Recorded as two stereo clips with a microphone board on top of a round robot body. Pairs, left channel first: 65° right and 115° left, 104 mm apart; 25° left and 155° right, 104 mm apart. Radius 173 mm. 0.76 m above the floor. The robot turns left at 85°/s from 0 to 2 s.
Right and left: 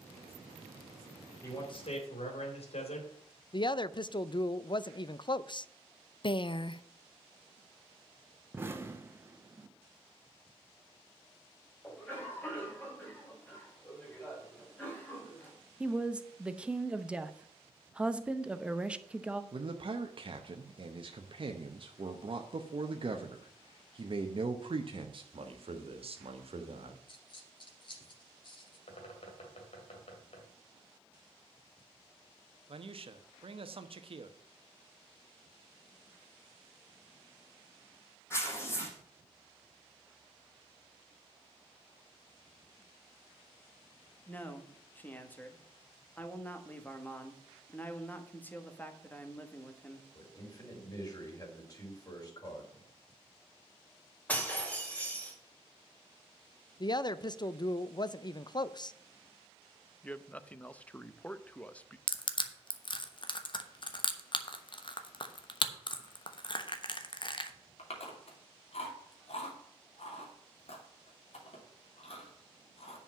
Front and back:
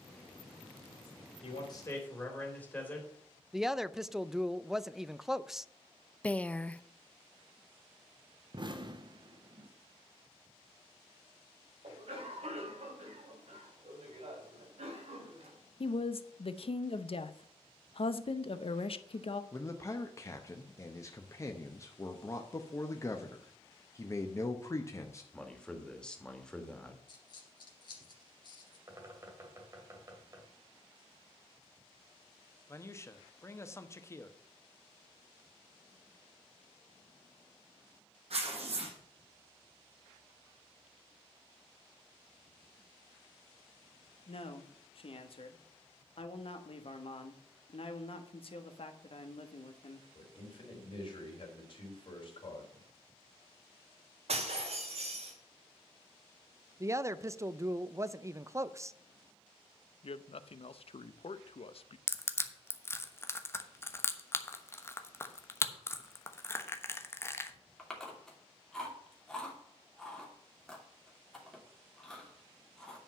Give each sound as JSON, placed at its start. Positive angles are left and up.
{"t": 1.4, "sound": "a man speaking", "azimuth_deg": 0, "distance_m": 3.0}
{"t": 3.5, "sound": "a woman speaking", "azimuth_deg": -70, "distance_m": 0.6}
{"t": 6.2, "sound": "a woman speaking", "azimuth_deg": -50, "distance_m": 0.6}
{"t": 8.5, "sound": "an explosion", "azimuth_deg": 175, "distance_m": 1.4}
{"t": 11.8, "sound": "a cough", "azimuth_deg": -135, "distance_m": 5.5}
{"t": 15.8, "sound": "a woman speaking", "azimuth_deg": 35, "distance_m": 1.0}
{"t": 19.5, "sound": "a man speaking", "azimuth_deg": 85, "distance_m": 1.0}
{"t": 25.3, "sound": "a man speaking", "azimuth_deg": 105, "distance_m": 1.9}
{"t": 27.1, "sound": "a dropped coin", "azimuth_deg": -25, "distance_m": 2.5}
{"t": 28.9, "sound": "a bird", "azimuth_deg": -95, "distance_m": 2.0}
{"t": 32.7, "sound": "a man speaking", "azimuth_deg": 85, "distance_m": 1.1}
{"t": 38.3, "sound": "tearing paper", "azimuth_deg": -135, "distance_m": 5.5}
{"t": 44.3, "sound": "a man speaking", "azimuth_deg": 5, "distance_m": 1.6}
{"t": 50.1, "sound": "a man speaking", "azimuth_deg": -15, "distance_m": 4.0}
{"t": 54.3, "sound": "breaking glass", "azimuth_deg": -145, "distance_m": 2.5}
{"t": 56.8, "sound": "a woman speaking", "azimuth_deg": -100, "distance_m": 0.6}
{"t": 60.0, "sound": "a man speaking", "azimuth_deg": 10, "distance_m": 0.8}
{"t": 62.1, "sound": "crushing", "azimuth_deg": -40, "distance_m": 1.3}
{"t": 67.8, "sound": "chewing", "azimuth_deg": -60, "distance_m": 3.0}